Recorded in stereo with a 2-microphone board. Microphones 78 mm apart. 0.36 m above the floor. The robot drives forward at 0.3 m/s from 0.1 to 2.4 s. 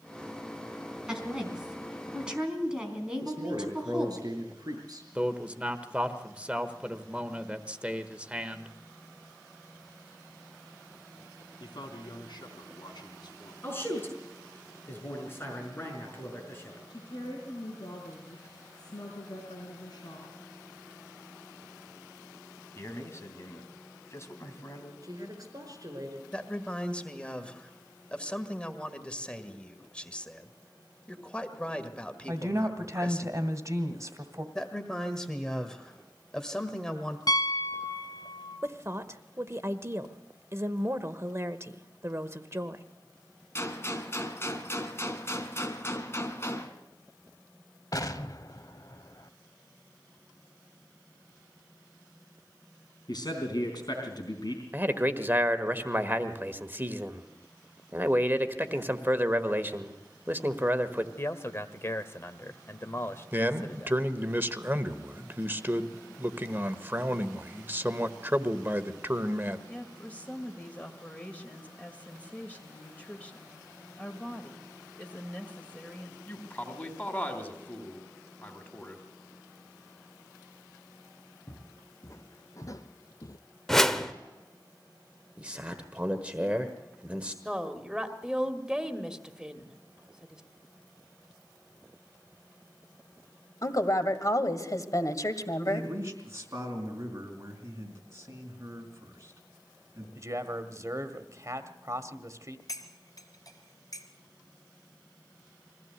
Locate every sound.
1.1 s a woman speaking: 10° right (ahead or behind), 4 m
3.2 s a man speaking: 55° right (ahead or behind), 6.5 m
5.2 s a man speaking: 15° right (ahead or behind), 1.2 m
11.6 s a man speaking: 65° left (ahead or behind), 4.5 m
13.6 s a man speaking: 30° left (ahead or behind), 5.5 m
16.9 s a woman speaking: 60° left (ahead or behind), 4 m
22.8 s a man speaking: 40° left (ahead or behind), 2.5 m
25.0 s a woman speaking: 50° right (ahead or behind), 4 m
26.3 s a man speaking: 15° left (ahead or behind), 1.7 m
32.3 s a woman speaking: 40° right (ahead or behind), 1.6 m
34.5 s a man speaking: 10° left (ahead or behind), 1.3 m
37.3 s a piano: 60° left (ahead or behind), 1.5 m
38.6 s a woman speaking: 35° right (ahead or behind), 1.0 m
43.5 s a gunshot: 35° left (ahead or behind), 1.9 m
47.9 s an explosion: 55° left (ahead or behind), 1.0 m
53.1 s a man speaking: 65° left (ahead or behind), 4 m
54.7 s a man speaking: 25° right (ahead or behind), 1.2 m
61.2 s a man speaking: 35° left (ahead or behind), 1.2 m
63.3 s a man speaking: 25° right (ahead or behind), 1.0 m
69.7 s a woman speaking: 20° left (ahead or behind), 1.8 m
76.3 s a man speaking: 25° left (ahead or behind), 2.5 m
81.5 s footsteps: 40° left (ahead or behind), 1.6 m; by 83.4 s 55° left (ahead or behind), 0.6 m
83.7 s a whoosh: 5° left (ahead or behind), 0.8 m
85.4 s a man speaking: 15° right (ahead or behind), 1.3 m
87.5 s a woman speaking: 10° right (ahead or behind), 1.6 m
93.6 s a woman speaking: 50° left (ahead or behind), 1.7 m
95.7 s a man speaking: 35° right (ahead or behind), 4.5 m
100.2 s a man speaking: 45° right (ahead or behind), 1.4 m
102.7 s cutlery clinking: 55° left (ahead or behind), 2.5 m